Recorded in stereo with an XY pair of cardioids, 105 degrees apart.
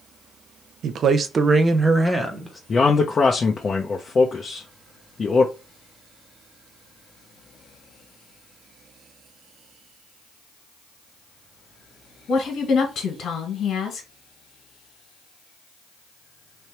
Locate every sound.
0.8 s a man speaking: 65° right, 0.7 m; by 2.6 s 10° left, 1.1 m
2.7 s a man speaking: 35° left, 0.7 m
12.3 s a woman speaking: 65° left, 1.9 m